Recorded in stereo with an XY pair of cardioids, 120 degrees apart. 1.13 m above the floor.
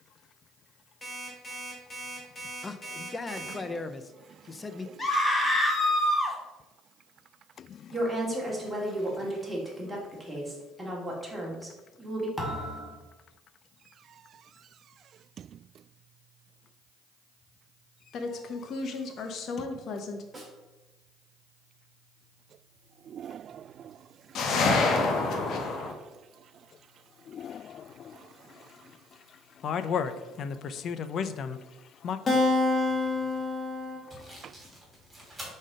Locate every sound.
1.0 s an alarm clock: 25° left, 2 m
2.6 s a man speaking: 25° left, 0.6 m
5.0 s a scream: 25° left, 1.7 m
7.9 s a woman speaking: 5° right, 2.5 m
12.4 s a thud: 5° left, 2.0 m
18.1 s a woman speaking: 55° left, 0.9 m
20.3 s a snare drum: 10° right, 3 m
24.4 s a whoosh: 60° left, 1.0 m
29.6 s a man speaking: 55° left, 0.5 m
32.3 s a guitar: 35° left, 1.8 m
34.1 s sawing: 15° right, 3.5 m